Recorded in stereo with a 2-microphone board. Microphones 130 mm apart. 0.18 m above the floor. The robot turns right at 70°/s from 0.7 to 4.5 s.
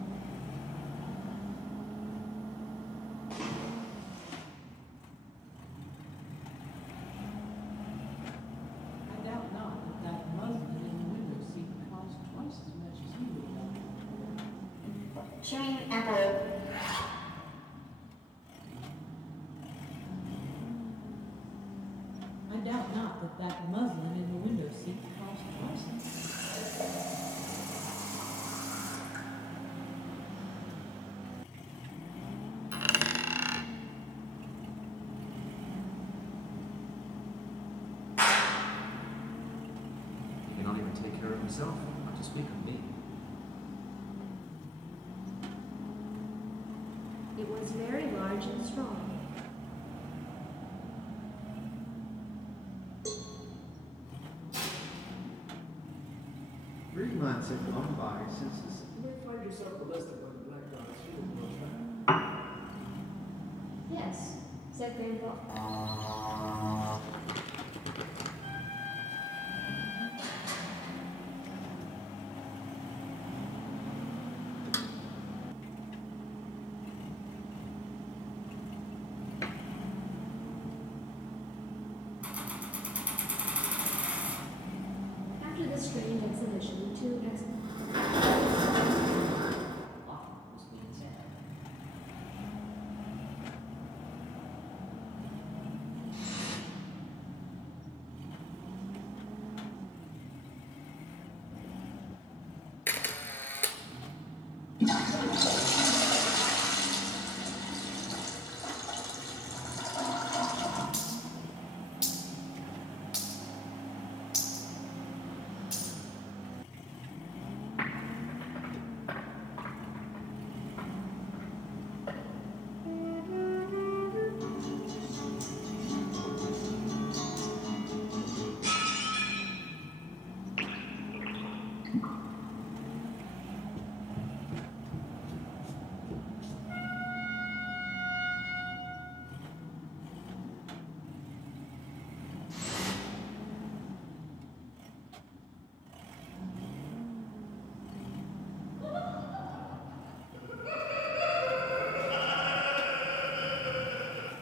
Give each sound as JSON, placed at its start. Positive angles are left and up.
{"t": 3.3, "sound": "a splash", "side_deg": 10, "distance_m": 3.5}
{"t": 9.1, "sound": "a woman speaking", "side_deg": 35, "distance_m": 2.0}
{"t": 14.8, "sound": "chewing", "side_deg": 15, "distance_m": 1.2}
{"t": 16.6, "sound": "a zipper", "side_deg": 30, "distance_m": 2.5}
{"t": 22.5, "sound": "a woman speaking", "side_deg": -45, "distance_m": 2.0}
{"t": 26.0, "sound": "a running tap", "side_deg": -20, "distance_m": 3.0}
{"t": 32.7, "sound": "a dropped coin", "side_deg": -20, "distance_m": 0.5}
{"t": 38.2, "sound": "a clap", "side_deg": 15, "distance_m": 3.0}
{"t": 40.5, "sound": "a man speaking", "side_deg": 35, "distance_m": 1.8}
{"t": 47.4, "sound": "a woman speaking", "side_deg": -10, "distance_m": 2.0}
{"t": 53.0, "sound": "a cowbell", "side_deg": -25, "distance_m": 2.0}
{"t": 54.5, "sound": "tearing paper", "side_deg": -80, "distance_m": 5.0}
{"t": 56.9, "sound": "a man speaking", "side_deg": 15, "distance_m": 2.5}
{"t": 58.9, "sound": "a man speaking", "side_deg": -70, "distance_m": 4.5}
{"t": 62.1, "sound": "a piano", "side_deg": 30, "distance_m": 1.0}
{"t": 63.9, "sound": "a woman speaking", "side_deg": -35, "distance_m": 4.5}
{"t": 65.5, "sound": "a bird", "side_deg": 15, "distance_m": 0.7}
{"t": 67.1, "sound": "crumpling", "side_deg": 55, "distance_m": 0.9}
{"t": 68.4, "sound": "a trumpet", "side_deg": -55, "distance_m": 2.0}
{"t": 70.2, "sound": "crushing", "side_deg": -35, "distance_m": 6.5}
{"t": 74.7, "sound": "a snare drum", "side_deg": 20, "distance_m": 0.5}
{"t": 79.4, "sound": "a cupboard door", "side_deg": 25, "distance_m": 0.9}
{"t": 82.2, "sound": "keys jangling", "side_deg": -10, "distance_m": 0.9}
{"t": 85.4, "sound": "a woman speaking", "side_deg": -70, "distance_m": 4.5}
{"t": 87.5, "sound": "a sliding door", "side_deg": -40, "distance_m": 1.0}
{"t": 90.0, "sound": "a man speaking", "side_deg": -70, "distance_m": 6.5}
{"t": 96.1, "sound": "dripping", "side_deg": 45, "distance_m": 2.0}
{"t": 102.9, "sound": "a camera shutter", "side_deg": 15, "distance_m": 0.9}
{"t": 104.8, "sound": "a toilet flushing", "side_deg": 30, "distance_m": 2.5}
{"t": 110.9, "sound": "a dropped coin", "side_deg": -5, "distance_m": 5.5}
{"t": 117.8, "sound": "typing on a keyboard", "side_deg": 30, "distance_m": 4.5}
{"t": 122.8, "sound": "a flute", "side_deg": -80, "distance_m": 0.8}
{"t": 124.4, "sound": "a guitar", "side_deg": 40, "distance_m": 3.5}
{"t": 128.6, "sound": "dishes clattering", "side_deg": -75, "distance_m": 5.5}
{"t": 130.6, "sound": "a gasp", "side_deg": 40, "distance_m": 3.5}
{"t": 133.8, "sound": "running footsteps", "side_deg": -55, "distance_m": 1.0}
{"t": 136.7, "sound": "a trumpet", "side_deg": -20, "distance_m": 3.5}
{"t": 142.5, "sound": "dripping", "side_deg": 0, "distance_m": 4.0}
{"t": 148.8, "sound": "laughter", "side_deg": -10, "distance_m": 5.0}
{"t": 150.3, "sound": "laughter", "side_deg": -45, "distance_m": 3.0}